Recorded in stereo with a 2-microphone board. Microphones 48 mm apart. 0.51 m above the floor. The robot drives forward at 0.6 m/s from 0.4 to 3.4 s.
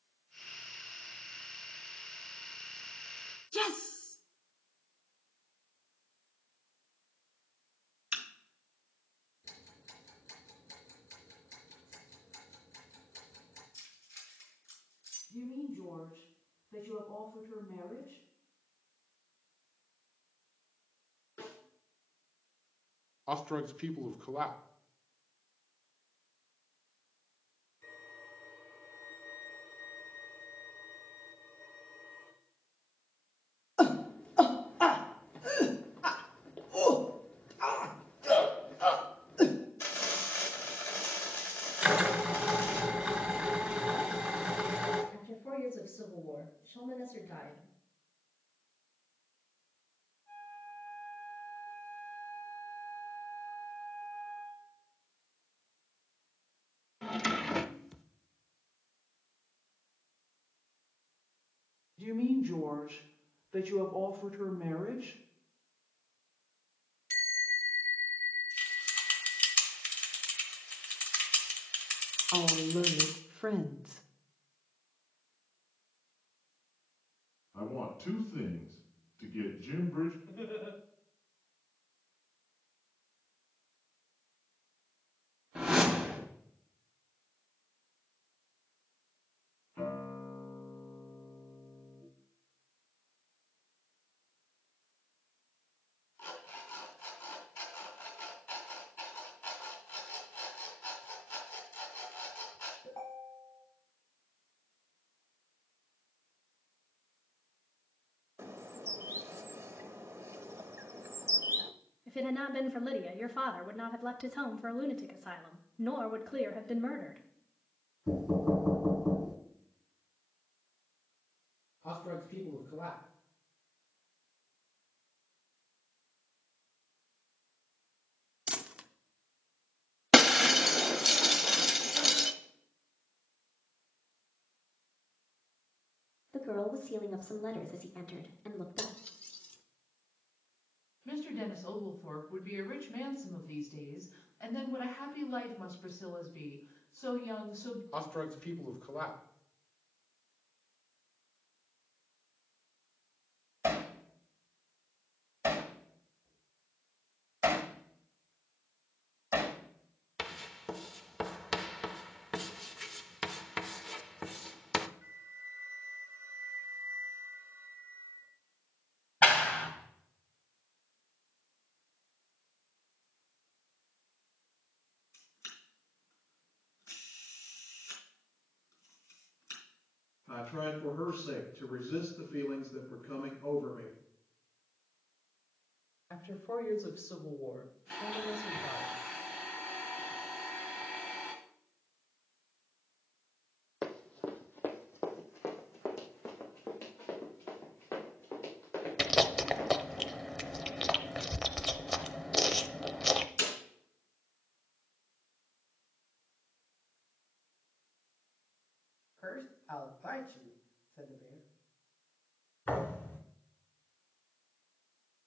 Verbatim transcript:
Yes! Do you mean, George, that you have offered her marriage? Off-drugs people have collapsed. After four years of civil war, Shalmaneser died. Do you mean, George, that you have offered her marriage? Our learned friends. I want two things to get Jim Bridge. If it had not been for Lydia, your father would not have left his home for a lunatic asylum, nor would Clear have been murdered. Off-drugs people have collapsed. The girl was sealing up some letters as he entered and looked up. Mister Dennis Oglethorpe would be a rich man some of these days, and then what a happy life must Priscilla's be. So young, so... Off-drugs people have collapsed. I tried for her sake to resist the feelings that were coming over me. After four years of civil war, Shalmaneser died. First, I'll bite you, said the bear.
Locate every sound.
3.5 s a woman speaking: 20° left (ahead or behind), 0.7 m
8.1 s a camera shutter: 30° right (ahead or behind), 1.5 m
9.4 s ticking: 85° left, 4.5 m
13.7 s keys jangling: 80° left, 4.5 m
15.3 s a woman speaking: 50° left (ahead or behind), 4 m
21.4 s a snare drum: 70° left (ahead or behind), 6 m
23.3 s a man speaking: 20° right (ahead or behind), 0.7 m
27.8 s a violin: 50° left (ahead or behind), 4 m
33.8 s a shout: 30° left (ahead or behind), 0.7 m
39.8 s frying: 55° left (ahead or behind), 2.5 m
41.8 s a drill: 15° right (ahead or behind), 2.5 m
45.1 s a woman speaking: 50° left (ahead or behind), 5.5 m
50.3 s a flute: 40° left (ahead or behind), 1.9 m
57.0 s a drawer: 5° left (ahead or behind), 0.5 m
62.0 s a woman speaking: 20° right (ahead or behind), 1.3 m
67.1 s a bell: 65° left (ahead or behind), 0.9 m
68.6 s typing on a keyboard: 35° left (ahead or behind), 1.2 m
72.3 s a woman speaking: 25° right (ahead or behind), 0.7 m
77.5 s a man speaking: 80° left, 4.5 m
80.3 s laughter: 65° left (ahead or behind), 4 m
85.5 s a whoosh: 10° right (ahead or behind), 2.5 m
89.8 s a guitar: 70° left (ahead or behind), 4.5 m
96.2 s an alarm clock: 55° left (ahead or behind), 3 m
102.8 s a ringtone: 60° left (ahead or behind), 5.5 m
108.4 s a bird: 80° right, 0.7 m
112.1 s a woman speaking: 5° left (ahead or behind), 0.8 m
118.1 s knocking: 10° right (ahead or behind), 3.5 m
121.8 s a man speaking: 50° left (ahead or behind), 5.5 m
128.5 s crumpling: 25° right (ahead or behind), 0.5 m
130.1 s breaking glass: 5° right (ahead or behind), 0.6 m
136.3 s a woman speaking: 30° left (ahead or behind), 1.0 m
138.8 s cutlery clinking: 30° left (ahead or behind), 0.7 m
141.1 s a woman speaking: 75° left (ahead or behind), 3 m
147.9 s a man speaking: 30° left (ahead or behind), 2.0 m
153.6 s hammering: 65° right (ahead or behind), 1.9 m
160.2 s writing: 5° left (ahead or behind), 0.5 m
165.0 s a flute: 50° right (ahead or behind), 1.6 m
169.2 s a clap: 35° left (ahead or behind), 2 m
175.1 s a camera shutter: 80° left, 3 m
180.3 s a man speaking: 80° left, 6 m
186.1 s a woman speaking: 65° left (ahead or behind), 1.9 m
187.9 s a blender: 20° left (ahead or behind), 3 m
193.8 s running footsteps: 15° left (ahead or behind), 1.4 m; by 200.0 s 60° left (ahead or behind), 6.5 m
199.0 s chewing: 5° left (ahead or behind), 0.6 m
203.4 s a snare drum: 75° left (ahead or behind), 4 m
209.2 s a man speaking: 45° left (ahead or behind), 3 m
212.7 s a thud: 50° left (ahead or behind), 2.5 m